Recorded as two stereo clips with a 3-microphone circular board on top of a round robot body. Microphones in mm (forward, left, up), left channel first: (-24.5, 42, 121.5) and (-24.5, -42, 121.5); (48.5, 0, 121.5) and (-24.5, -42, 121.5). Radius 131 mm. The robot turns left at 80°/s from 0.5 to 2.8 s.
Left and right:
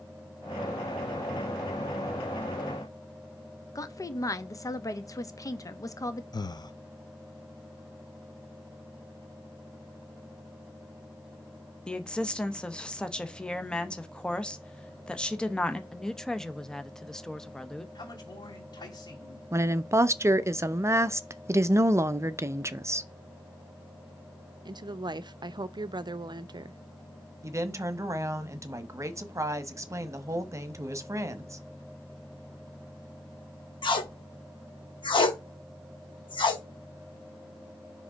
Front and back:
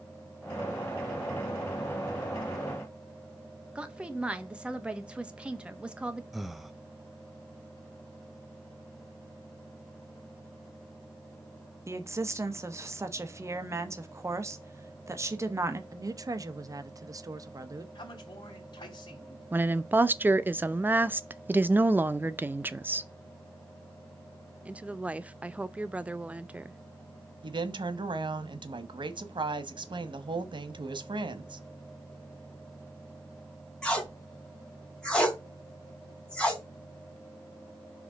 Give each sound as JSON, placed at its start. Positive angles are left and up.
{"t": 3.8, "sound": "a woman speaking", "azimuth_deg": 135, "distance_m": 1.2}
{"t": 6.3, "sound": "breathing", "azimuth_deg": 120, "distance_m": 0.7}
{"t": 11.9, "sound": "a woman speaking", "azimuth_deg": 165, "distance_m": 1.0}
{"t": 15.9, "sound": "a woman speaking", "azimuth_deg": 175, "distance_m": 1.0}
{"t": 17.9, "sound": "a man speaking", "azimuth_deg": 65, "distance_m": 3.0}
{"t": 19.5, "sound": "a woman speaking", "azimuth_deg": -105, "distance_m": 0.7}
{"t": 24.6, "sound": "a woman speaking", "azimuth_deg": -80, "distance_m": 0.7}
{"t": 27.4, "sound": "a woman speaking", "azimuth_deg": -140, "distance_m": 1.2}
{"t": 33.8, "sound": "tape being pulled", "azimuth_deg": 110, "distance_m": 2.0}